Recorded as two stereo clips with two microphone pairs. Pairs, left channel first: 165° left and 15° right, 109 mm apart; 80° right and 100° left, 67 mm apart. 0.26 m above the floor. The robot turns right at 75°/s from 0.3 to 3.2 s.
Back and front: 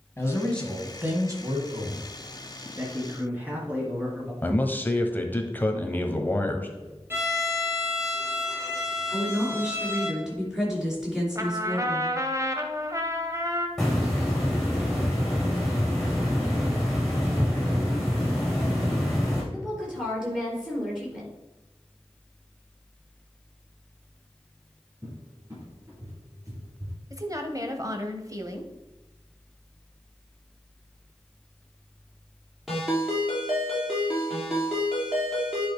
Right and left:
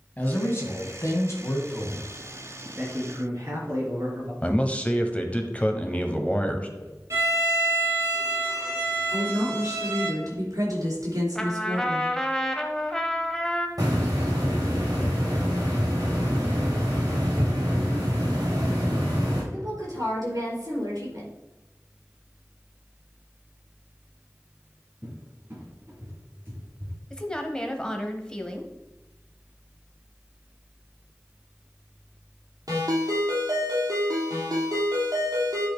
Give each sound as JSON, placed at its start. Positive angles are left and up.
{"t": 0.2, "sound": "a man speaking", "azimuth_deg": -140, "distance_m": 2.0}
{"t": 2.8, "sound": "a man speaking", "azimuth_deg": 25, "distance_m": 4.0}
{"t": 4.4, "sound": "a man speaking", "azimuth_deg": -135, "distance_m": 1.1}
{"t": 7.1, "sound": "a violin", "azimuth_deg": 55, "distance_m": 4.0}
{"t": 9.1, "sound": "a woman speaking", "azimuth_deg": 70, "distance_m": 3.5}
{"t": 11.3, "sound": "a trumpet", "azimuth_deg": -15, "distance_m": 1.0}
{"t": 13.8, "sound": "a hiss", "azimuth_deg": 70, "distance_m": 4.0}
{"t": 19.5, "sound": "a woman speaking", "azimuth_deg": 65, "distance_m": 4.5}
{"t": 25.0, "sound": "a cupboard door", "azimuth_deg": 40, "distance_m": 4.0}
{"t": 27.1, "sound": "a woman speaking", "azimuth_deg": -15, "distance_m": 1.1}
{"t": 32.7, "sound": "a ringtone", "azimuth_deg": 70, "distance_m": 3.5}